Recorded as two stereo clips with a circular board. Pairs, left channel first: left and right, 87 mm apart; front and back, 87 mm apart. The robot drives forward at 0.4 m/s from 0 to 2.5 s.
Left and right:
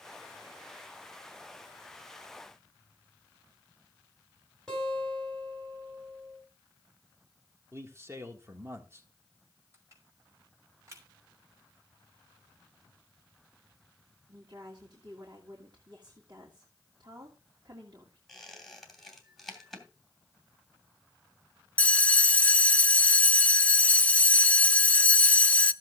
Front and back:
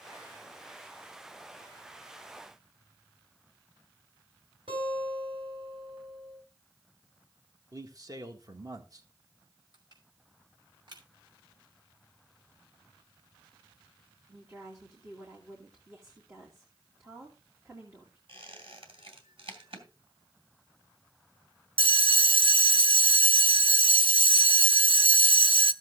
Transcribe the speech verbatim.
Leaf sailed for months. He drives you to do what I wouldn't. Yes, he does. Tall, come indoors.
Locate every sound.
4.7 s a guitar: 170° left, 4.5 m
7.7 s a man speaking: 145° right, 1.5 m
9.7 s crushing: 145° right, 4.5 m
14.3 s a woman speaking: 125° right, 2.5 m
18.3 s a squeak: straight behind, 2.5 m
21.8 s a bell: 160° left, 0.6 m